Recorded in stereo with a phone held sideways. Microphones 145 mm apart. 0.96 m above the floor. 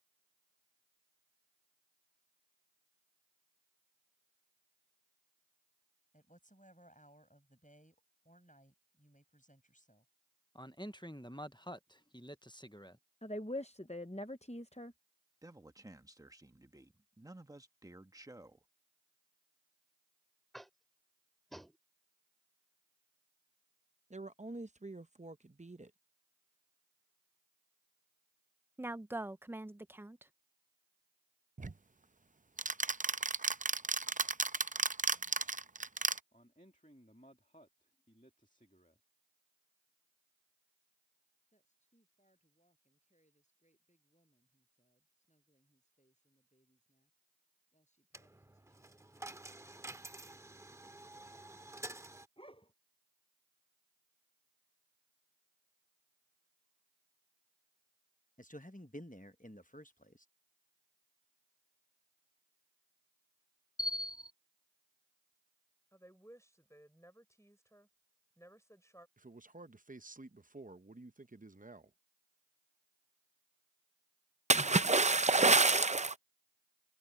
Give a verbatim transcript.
At whatsoever hour of the day or night you may present yourself. On entering the mud hut, he lit a cigarette. How they wished that they had never teased her. Devil a chance there seemed to be. None of us dared show. There were only three or four could beat it. Now go, commanded the Count. On entering the mud hut, he lit a cigarette. That's too far to walk and carry this great big woman, he said, snuggling his face in the baby's neck, while she patted his As to having been there in the first place, how they wished that they had never teased her, never said sharp. If it was hard to face sleep before, what do you think it is now?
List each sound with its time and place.
6.1 s a woman speaking: 60° left (ahead or behind)
10.6 s a man speaking: 30° left (ahead or behind)
13.2 s a woman speaking: 50° left (ahead or behind)
15.4 s a man speaking: 25° right (ahead or behind)
20.5 s tapping: centre (ahead or behind)
24.1 s a woman speaking: 55° right (ahead or behind)
28.8 s a woman speaking: 15° right (ahead or behind)
31.6 s ticking: 60° right (ahead or behind)
36.3 s a man speaking: 60° left (ahead or behind)
41.5 s a woman speaking: 55° left (ahead or behind)
48.1 s a dropped coin: 20° right (ahead or behind)
52.4 s a dog barking: 40° left (ahead or behind)
58.4 s a man speaking: 65° left (ahead or behind)
63.8 s a bell: 65° left (ahead or behind)
65.9 s a woman speaking: 20° left (ahead or behind)
69.2 s a man speaking: 65° right (ahead or behind)
74.5 s a splash: 50° right (ahead or behind)